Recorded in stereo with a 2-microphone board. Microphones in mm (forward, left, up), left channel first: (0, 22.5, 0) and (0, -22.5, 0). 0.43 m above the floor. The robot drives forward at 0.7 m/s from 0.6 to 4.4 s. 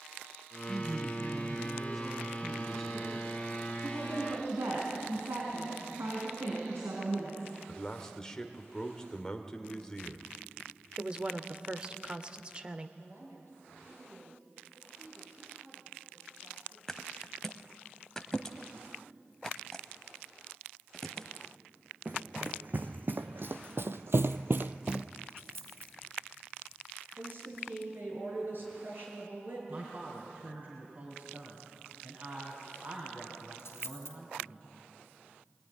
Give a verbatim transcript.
At last the ship approached the mountain museum. It was one of the first of Constance Channing. First the king may order the suppression of a witness. My father turned to the full sun, and I, I'm ready to one life.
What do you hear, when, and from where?
0.7 s a man speaking: 5° left (ahead or behind), 4 m; by 3.7 s centre (ahead or behind), 6 m
3.8 s a woman speaking: 75° right (ahead or behind), 4.5 m; by 7.5 s 70° right (ahead or behind), 5 m
7.7 s a man speaking: 15° left (ahead or behind), 1.5 m
11.0 s a woman speaking: 25° right (ahead or behind), 1.0 m
13.0 s a woman speaking: 80° right, 8 m
16.9 s a thud: 10° left (ahead or behind), 1.0 m
22.1 s running footsteps: 35° right (ahead or behind), 2 m; by 25.1 s 30° right (ahead or behind), 0.9 m
25.3 s a dropped coin: 65° right (ahead or behind), 2 m
27.2 s a woman speaking: 50° right (ahead or behind), 7 m
29.7 s a man speaking: 40° right (ahead or behind), 3.5 m
33.6 s a dropped coin: 75° left (ahead or behind), 2.5 m